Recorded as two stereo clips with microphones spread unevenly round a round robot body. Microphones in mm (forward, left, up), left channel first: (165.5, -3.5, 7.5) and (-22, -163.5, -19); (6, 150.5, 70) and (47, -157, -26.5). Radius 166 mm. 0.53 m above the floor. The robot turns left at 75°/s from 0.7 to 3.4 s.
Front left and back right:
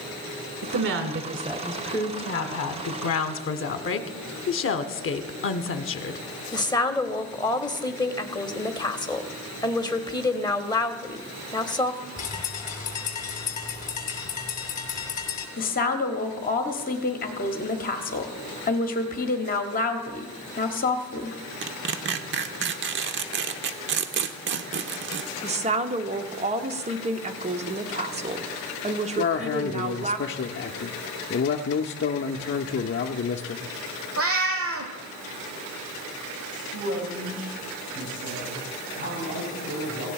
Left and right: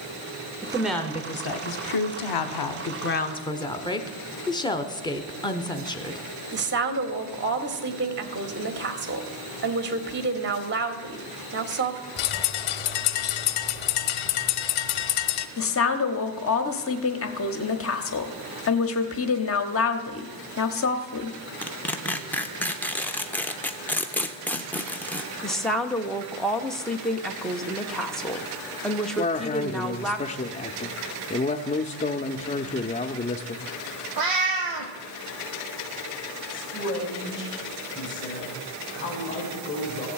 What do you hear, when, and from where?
0.6 s a woman speaking: 145° right, 1.3 m; by 6.2 s 10° left, 1.3 m
6.5 s a woman speaking: 35° right, 1.9 m
12.2 s a bird: 110° left, 1.0 m
15.6 s a woman speaking: 60° left, 1.2 m
21.6 s tearing paper: 165° right, 0.7 m
25.4 s a woman speaking: 145° right, 1.1 m
29.2 s a man speaking: 20° left, 0.8 m
34.2 s a cat meowing: 110° right, 3 m
36.5 s a man speaking: 160° left, 2.5 m